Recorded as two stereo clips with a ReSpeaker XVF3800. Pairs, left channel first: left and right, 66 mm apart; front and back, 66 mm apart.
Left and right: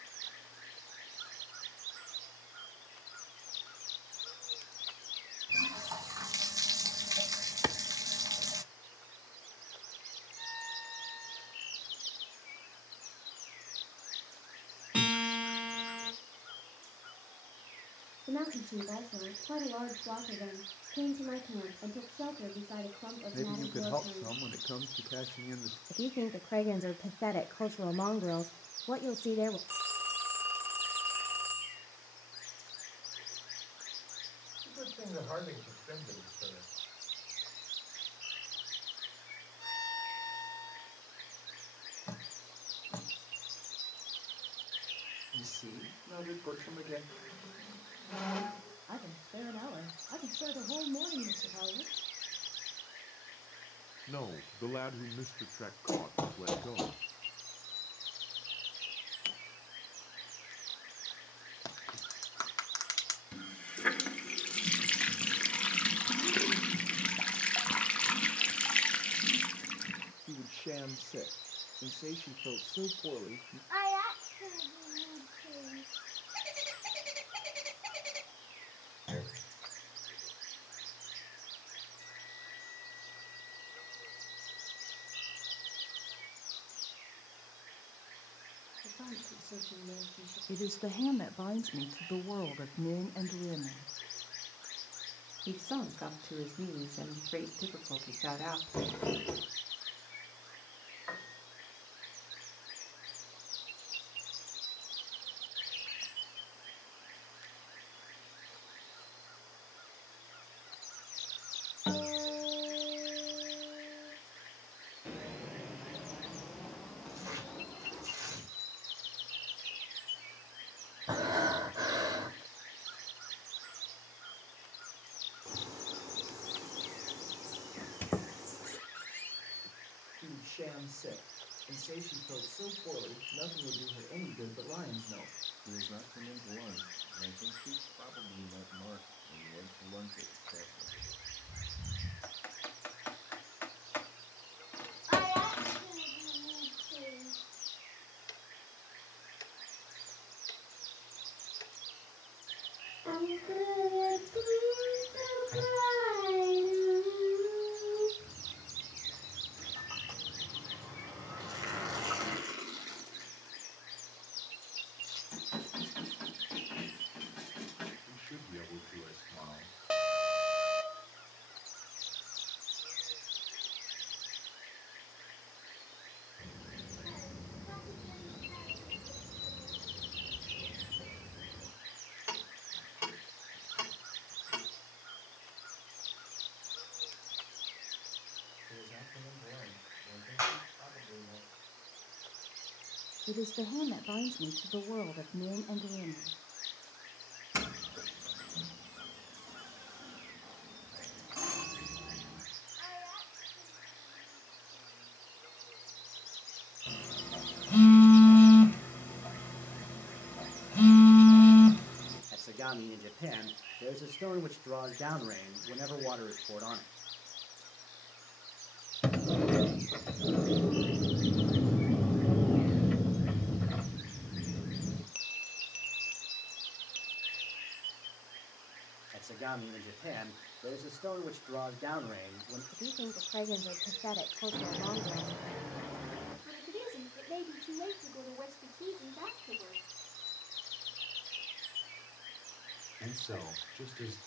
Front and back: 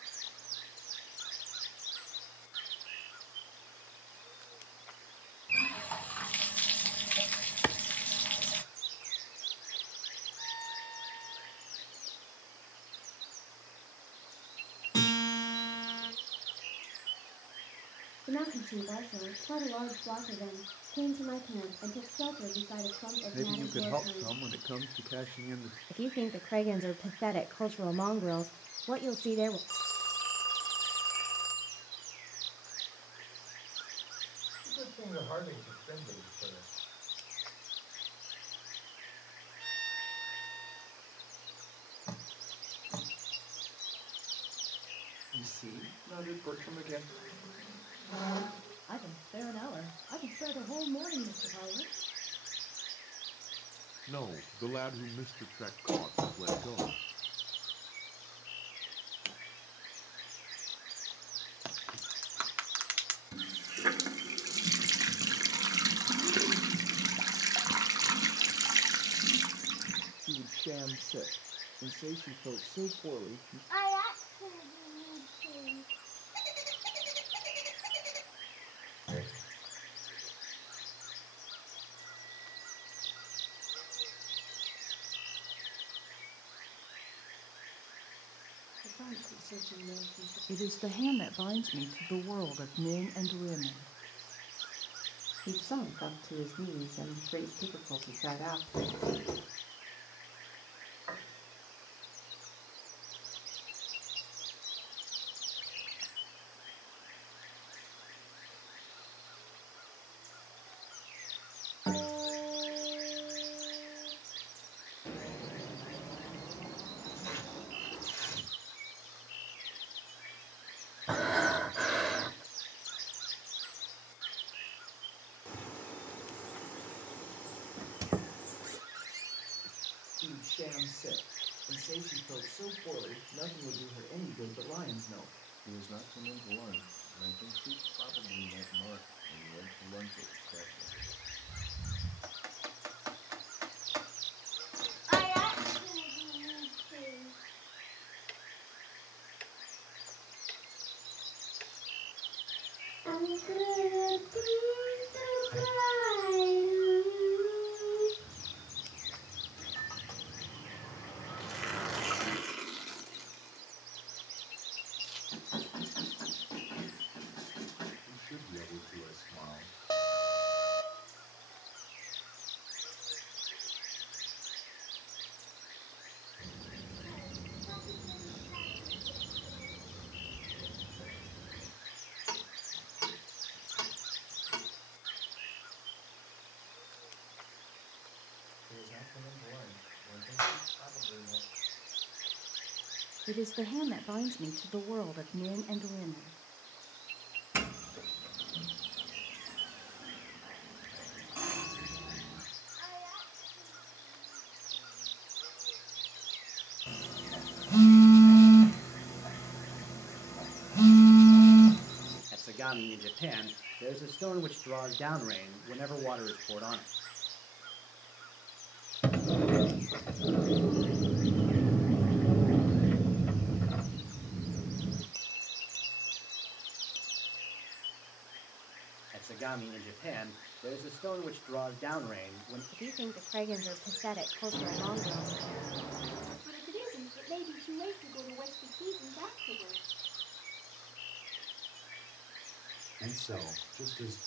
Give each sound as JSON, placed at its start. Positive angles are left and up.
{"t": 5.5, "sound": "a running tap", "azimuth_deg": -65, "distance_m": 0.5}
{"t": 7.6, "sound": "a clap", "azimuth_deg": -60, "distance_m": 0.6}
{"t": 10.4, "sound": "a violin", "azimuth_deg": -5, "distance_m": 4.5}
{"t": 14.9, "sound": "a guitar", "azimuth_deg": -20, "distance_m": 4.5}
{"t": 18.3, "sound": "a woman speaking", "azimuth_deg": -45, "distance_m": 1.7}
{"t": 23.3, "sound": "a man speaking", "azimuth_deg": 125, "distance_m": 1.1}
{"t": 25.9, "sound": "a woman speaking", "azimuth_deg": 70, "distance_m": 0.6}
{"t": 29.7, "sound": "a phone ringing", "azimuth_deg": -35, "distance_m": 0.8}
{"t": 34.6, "sound": "a man speaking", "azimuth_deg": -15, "distance_m": 4.5}
{"t": 39.6, "sound": "a violin", "azimuth_deg": 75, "distance_m": 1.1}
{"t": 42.1, "sound": "dripping", "azimuth_deg": 40, "distance_m": 1.4}
{"t": 45.3, "sound": "a woman speaking", "azimuth_deg": -120, "distance_m": 3.0}
{"t": 47.1, "sound": "a squeak", "azimuth_deg": 10, "distance_m": 2.5}
{"t": 48.9, "sound": "a woman speaking", "azimuth_deg": -60, "distance_m": 1.5}
{"t": 54.1, "sound": "a man speaking", "azimuth_deg": 45, "distance_m": 0.7}
{"t": 55.9, "sound": "running footsteps", "azimuth_deg": 120, "distance_m": 1.7}
{"t": 59.2, "sound": "a camera shutter", "azimuth_deg": 145, "distance_m": 0.8}
{"t": 61.6, "sound": "a crack", "azimuth_deg": 115, "distance_m": 1.3}
{"t": 63.3, "sound": "a running tap", "azimuth_deg": 165, "distance_m": 0.7}
{"t": 70.3, "sound": "a man speaking", "azimuth_deg": -175, "distance_m": 0.7}
{"t": 73.7, "sound": "a child speaking", "azimuth_deg": -40, "distance_m": 0.7}
{"t": 76.3, "sound": "a bird", "azimuth_deg": -15, "distance_m": 1.6}
{"t": 79.1, "sound": "a clunk", "azimuth_deg": -5, "distance_m": 6.0}
{"t": 81.9, "sound": "a flute", "azimuth_deg": -25, "distance_m": 6.5}
{"t": 88.8, "sound": "a woman speaking", "azimuth_deg": -10, "distance_m": 3.0}
{"t": 90.5, "sound": "a woman speaking", "azimuth_deg": 50, "distance_m": 0.8}
{"t": 95.5, "sound": "a woman speaking", "azimuth_deg": -10, "distance_m": 2.0}
{"t": 98.7, "sound": "crumpling", "azimuth_deg": 20, "distance_m": 2.5}
{"t": 101.1, "sound": "a piano", "azimuth_deg": 170, "distance_m": 1.7}
{"t": 105.6, "sound": "a squeak", "azimuth_deg": 135, "distance_m": 2.5}
{"t": 111.9, "sound": "a guitar", "azimuth_deg": -5, "distance_m": 2.5}
{"t": 115.0, "sound": "footsteps", "azimuth_deg": -35, "distance_m": 1.5}
{"t": 117.1, "sound": "tearing paper", "azimuth_deg": -50, "distance_m": 3.0}
{"t": 121.1, "sound": "breathing", "azimuth_deg": -90, "distance_m": 1.9}
{"t": 125.5, "sound": "a bird", "azimuth_deg": -65, "distance_m": 2.0}
{"t": 127.8, "sound": "a squeak", "azimuth_deg": 150, "distance_m": 0.7}
{"t": 130.2, "sound": "a man speaking", "azimuth_deg": -45, "distance_m": 3.5}
{"t": 135.6, "sound": "a man speaking", "azimuth_deg": -40, "distance_m": 1.7}
{"t": 140.9, "sound": "a bird", "azimuth_deg": -70, "distance_m": 1.6}
{"t": 142.2, "sound": "typing on a keyboard", "azimuth_deg": 150, "distance_m": 1.3}
{"t": 145.1, "sound": "a child speaking", "azimuth_deg": -75, "distance_m": 2.5}
{"t": 148.3, "sound": "ticking", "azimuth_deg": 70, "distance_m": 0.9}
{"t": 153.1, "sound": "singing", "azimuth_deg": -55, "distance_m": 3.0}
{"t": 158.2, "sound": "a microwave", "azimuth_deg": -45, "distance_m": 5.5}
{"t": 161.4, "sound": "tearing paper", "azimuth_deg": -90, "distance_m": 3.0}
{"t": 165.3, "sound": "dishes clattering", "azimuth_deg": -10, "distance_m": 6.0}
{"t": 168.1, "sound": "a man speaking", "azimuth_deg": -20, "distance_m": 3.0}
{"t": 169.9, "sound": "an alarm", "azimuth_deg": -10, "distance_m": 0.5}
{"t": 176.4, "sound": "a child speaking", "azimuth_deg": 25, "distance_m": 2.5}
{"t": 182.3, "sound": "ticking", "azimuth_deg": -35, "distance_m": 5.5}
{"t": 188.7, "sound": "a man speaking", "azimuth_deg": -40, "distance_m": 5.0}
{"t": 190.4, "sound": "a clap", "azimuth_deg": -50, "distance_m": 5.5}
{"t": 193.3, "sound": "a woman speaking", "azimuth_deg": 95, "distance_m": 1.1}
{"t": 197.5, "sound": "a doorbell", "azimuth_deg": -130, "distance_m": 2.5}
{"t": 202.8, "sound": "a child speaking", "azimuth_deg": -145, "distance_m": 2.5}
{"t": 206.9, "sound": "a phone buzzing", "azimuth_deg": 30, "distance_m": 1.6}
{"t": 212.3, "sound": "a man speaking", "azimuth_deg": -110, "distance_m": 1.0}
{"t": 219.0, "sound": "a sliding door", "azimuth_deg": 20, "distance_m": 0.9}
{"t": 225.2, "sound": "a bell", "azimuth_deg": -20, "distance_m": 0.7}
{"t": 229.1, "sound": "a man speaking", "azimuth_deg": -60, "distance_m": 2.5}
{"t": 232.7, "sound": "a woman speaking", "azimuth_deg": 100, "distance_m": 1.0}
{"t": 234.5, "sound": "footsteps", "azimuth_deg": -30, "distance_m": 4.5}
{"t": 236.4, "sound": "a woman speaking", "azimuth_deg": -130, "distance_m": 3.0}
{"t": 243.0, "sound": "a man speaking", "azimuth_deg": -160, "distance_m": 2.5}